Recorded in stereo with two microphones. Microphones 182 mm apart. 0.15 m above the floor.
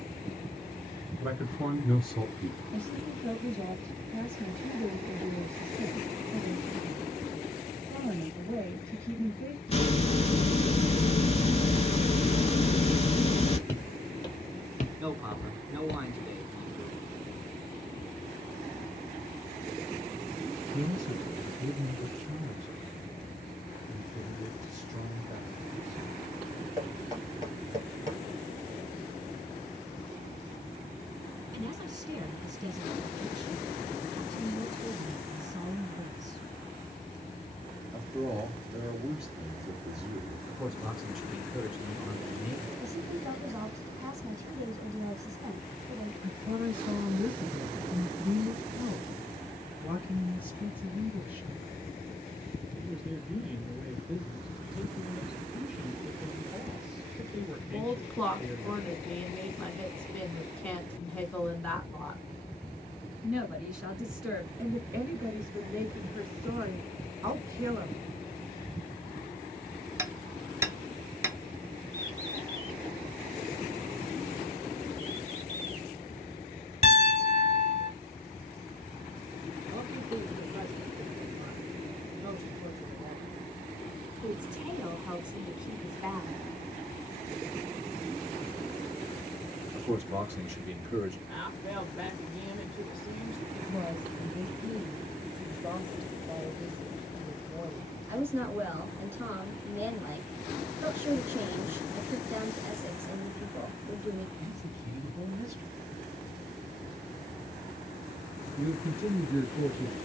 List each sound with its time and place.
1.2 s a man speaking: 10° right (ahead or behind), 2 m; by 2.6 s 5° left (ahead or behind), 2.5 m
2.7 s a woman speaking: 5° left (ahead or behind), 2 m
9.7 s a hiss: 35° left (ahead or behind), 0.7 m
13.7 s footsteps: 10° left (ahead or behind), 1.5 m; by 16.0 s 80° left, 1.0 m
15.0 s a man speaking: 10° right (ahead or behind), 1.1 m
20.7 s a man speaking: 15° right (ahead or behind), 2.5 m
26.8 s knocking: 20° right (ahead or behind), 2 m
31.5 s a woman speaking: 25° right (ahead or behind), 1.8 m
37.9 s a man speaking: 5° right (ahead or behind), 3 m
40.5 s a man speaking: centre (ahead or behind), 2.5 m
42.8 s a woman speaking: 20° right (ahead or behind), 1.4 m
46.2 s a woman speaking: 10° right (ahead or behind), 2.5 m
52.8 s a man speaking: 5° right (ahead or behind), 2.0 m
57.7 s a woman speaking: 10° left (ahead or behind), 1.8 m
63.2 s a woman speaking: 5° right (ahead or behind), 1.7 m
64.6 s a woman speaking: 20° right (ahead or behind), 1.3 m
70.0 s hammering: 15° right (ahead or behind), 0.7 m
71.9 s a bird: 50° left (ahead or behind), 1.0 m
76.8 s a piano: 35° left (ahead or behind), 1.5 m
79.7 s a man speaking: 20° right (ahead or behind), 3 m
84.2 s a woman speaking: 5° right (ahead or behind), 1.6 m
89.7 s a man speaking: 15° right (ahead or behind), 3 m
91.3 s a woman speaking: centre (ahead or behind), 2 m
93.5 s a woman speaking: 10° right (ahead or behind), 3 m
98.1 s a woman speaking: 15° right (ahead or behind), 1.8 m
104.4 s a man speaking: 20° right (ahead or behind), 2 m
108.6 s a man speaking: 15° right (ahead or behind), 1.7 m